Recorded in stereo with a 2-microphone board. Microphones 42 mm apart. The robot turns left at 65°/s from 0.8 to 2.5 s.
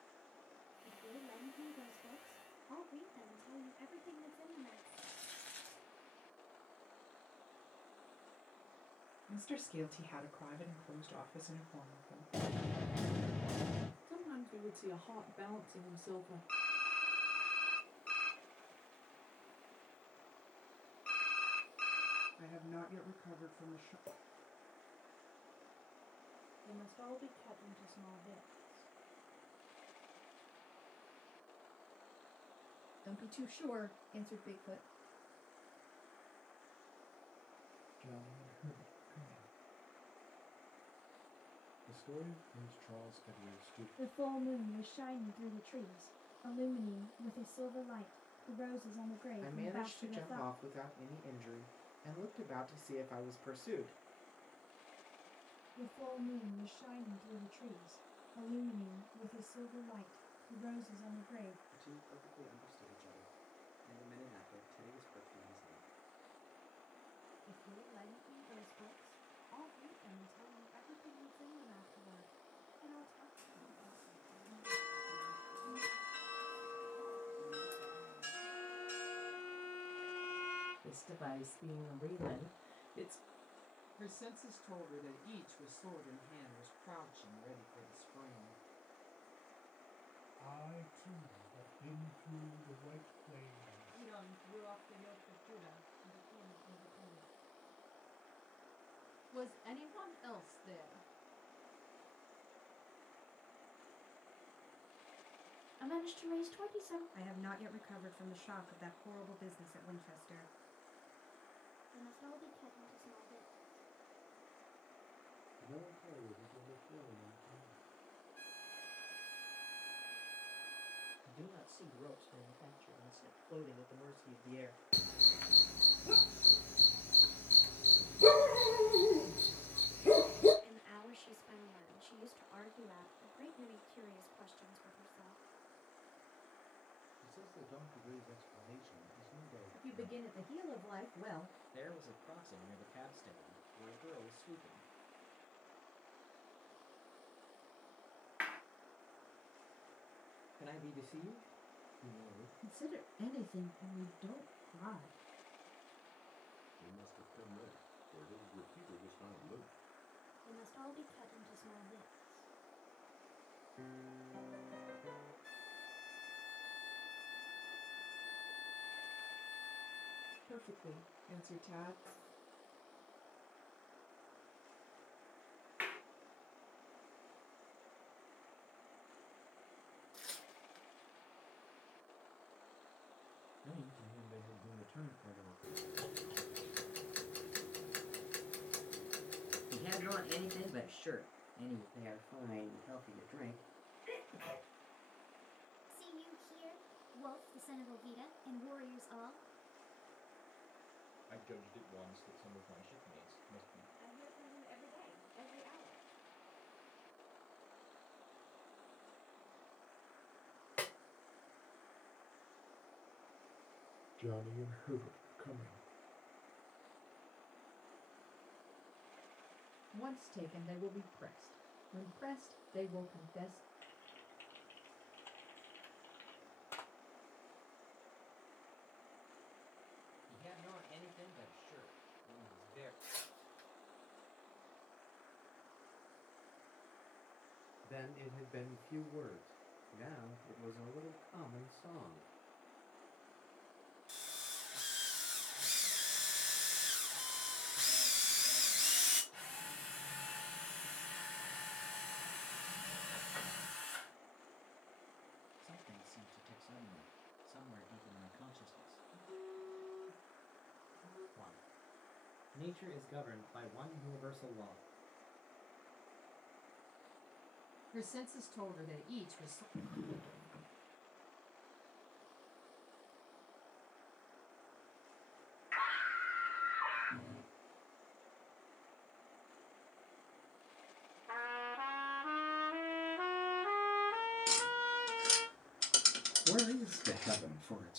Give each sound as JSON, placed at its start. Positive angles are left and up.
{"t": 0.8, "sound": "a woman speaking", "azimuth_deg": -90, "distance_m": 2.0}
{"t": 4.8, "sound": "crumpling", "side_deg": 30, "distance_m": 1.7}
{"t": 9.3, "sound": "a woman speaking", "side_deg": 35, "distance_m": 2.5}
{"t": 12.3, "sound": "an explosion", "side_deg": 15, "distance_m": 3.0}
{"t": 14.1, "sound": "a woman speaking", "side_deg": -40, "distance_m": 1.4}
{"t": 16.5, "sound": "typing on a keyboard", "side_deg": 25, "distance_m": 1.2}
{"t": 22.4, "sound": "a woman speaking", "side_deg": 30, "distance_m": 2.0}
{"t": 24.1, "sound": "a clink", "side_deg": 15, "distance_m": 1.3}
{"t": 26.6, "sound": "a woman speaking", "side_deg": 35, "distance_m": 2.0}
{"t": 33.0, "sound": "a woman speaking", "side_deg": 30, "distance_m": 1.8}
{"t": 38.0, "sound": "a man speaking", "side_deg": -10, "distance_m": 2.0}
{"t": 41.9, "sound": "a man speaking", "side_deg": 20, "distance_m": 2.0}
{"t": 44.0, "sound": "a woman speaking", "side_deg": 30, "distance_m": 2.0}
{"t": 49.4, "sound": "a man speaking", "side_deg": -5, "distance_m": 1.7}
{"t": 55.8, "sound": "a woman speaking", "side_deg": -10, "distance_m": 2.0}
{"t": 61.7, "sound": "a man speaking", "side_deg": -20, "distance_m": 1.8}
{"t": 67.5, "sound": "a woman speaking", "side_deg": 25, "distance_m": 3.0}
{"t": 73.4, "sound": "a chime", "side_deg": -50, "distance_m": 2.0}
{"t": 78.3, "sound": "a violin", "side_deg": 85, "distance_m": 1.5}
{"t": 80.8, "sound": "a woman speaking", "side_deg": 30, "distance_m": 1.5}
{"t": 82.2, "sound": "knocking", "side_deg": 20, "distance_m": 1.1}
{"t": 84.0, "sound": "a woman speaking", "side_deg": 30, "distance_m": 1.4}
{"t": 90.4, "sound": "a man speaking", "side_deg": 60, "distance_m": 3.0}
{"t": 93.9, "sound": "a woman speaking", "side_deg": 20, "distance_m": 3.0}
{"t": 99.3, "sound": "a woman speaking", "side_deg": 5, "distance_m": 1.1}
{"t": 105.8, "sound": "a woman speaking", "side_deg": -20, "distance_m": 1.3}
{"t": 107.1, "sound": "a woman speaking", "side_deg": -10, "distance_m": 1.1}
{"t": 111.9, "sound": "a woman speaking", "side_deg": -25, "distance_m": 1.7}
{"t": 115.6, "sound": "a man speaking", "side_deg": 15, "distance_m": 3.0}
{"t": 118.4, "sound": "a violin", "side_deg": 55, "distance_m": 1.4}
{"t": 121.2, "sound": "a man speaking", "side_deg": -40, "distance_m": 2.0}
{"t": 124.9, "sound": "a dog barking", "side_deg": 60, "distance_m": 0.9}
{"t": 130.6, "sound": "a woman speaking", "side_deg": 0, "distance_m": 1.7}
{"t": 137.2, "sound": "a man speaking", "side_deg": -5, "distance_m": 1.8}
{"t": 139.7, "sound": "a woman speaking", "side_deg": 15, "distance_m": 1.4}
{"t": 141.7, "sound": "a man speaking", "side_deg": 30, "distance_m": 1.2}
{"t": 148.4, "sound": "a clap", "side_deg": -35, "distance_m": 1.2}
{"t": 150.6, "sound": "a man speaking", "side_deg": 20, "distance_m": 2.5}
{"t": 152.6, "sound": "a woman speaking", "side_deg": 20, "distance_m": 1.1}
{"t": 156.8, "sound": "a man speaking", "side_deg": 60, "distance_m": 2.5}
{"t": 160.4, "sound": "a woman speaking", "side_deg": 20, "distance_m": 3.0}
{"t": 163.8, "sound": "a piano", "side_deg": -35, "distance_m": 0.8}
{"t": 165.4, "sound": "a violin", "side_deg": 10, "distance_m": 1.2}
{"t": 170.5, "sound": "a woman speaking", "side_deg": 45, "distance_m": 1.9}
{"t": 172.0, "sound": "keys jangling", "side_deg": 60, "distance_m": 2.5}
{"t": 175.8, "sound": "a clap", "side_deg": -40, "distance_m": 1.5}
{"t": 180.1, "sound": "tearing paper", "side_deg": 10, "distance_m": 0.8}
{"t": 183.6, "sound": "a man speaking", "side_deg": 5, "distance_m": 1.3}
{"t": 185.6, "sound": "ticking", "side_deg": 35, "distance_m": 1.0}
{"t": 189.7, "sound": "a man speaking", "side_deg": -20, "distance_m": 1.2}
{"t": 191.9, "sound": "a man speaking", "side_deg": -40, "distance_m": 1.6}
{"t": 194.1, "sound": "a sneeze", "side_deg": 5, "distance_m": 1.9}
{"t": 195.9, "sound": "a woman speaking", "side_deg": 0, "distance_m": 1.2}
{"t": 201.3, "sound": "a man speaking", "side_deg": 25, "distance_m": 1.7}
{"t": 204.0, "sound": "a woman speaking", "side_deg": 60, "distance_m": 2.5}
{"t": 210.8, "sound": "a snare drum", "side_deg": 45, "distance_m": 1.0}
{"t": 214.2, "sound": "a man speaking", "side_deg": -20, "distance_m": 1.7}
{"t": 219.9, "sound": "a woman speaking", "side_deg": -10, "distance_m": 1.1}
{"t": 223.8, "sound": "typing on a keyboard", "side_deg": 65, "distance_m": 0.5}
{"t": 230.3, "sound": "a man speaking", "side_deg": 20, "distance_m": 3.0}
{"t": 233.0, "sound": "tearing paper", "side_deg": 55, "distance_m": 2.0}
{"t": 237.8, "sound": "a man speaking", "side_deg": 50, "distance_m": 1.7}
{"t": 244.1, "sound": "a drill", "side_deg": -10, "distance_m": 1.1}
{"t": 249.3, "sound": "a drill", "side_deg": 20, "distance_m": 3.0}
{"t": 255.6, "sound": "a man speaking", "side_deg": -5, "distance_m": 1.3}
{"t": 259.1, "sound": "a phone buzzing", "side_deg": 10, "distance_m": 2.5}
{"t": 261.4, "sound": "a man speaking", "side_deg": -15, "distance_m": 1.2}
{"t": 267.9, "sound": "a woman speaking", "side_deg": -5, "distance_m": 1.5}
{"t": 269.7, "sound": "a drawer", "side_deg": 30, "distance_m": 0.7}
{"t": 275.7, "sound": "a scream", "side_deg": 45, "distance_m": 2.5}
{"t": 281.3, "sound": "a trumpet", "side_deg": -75, "distance_m": 1.2}
{"t": 284.5, "sound": "tapping", "side_deg": 10, "distance_m": 1.8}
{"t": 286.4, "sound": "a man speaking", "side_deg": -25, "distance_m": 1.9}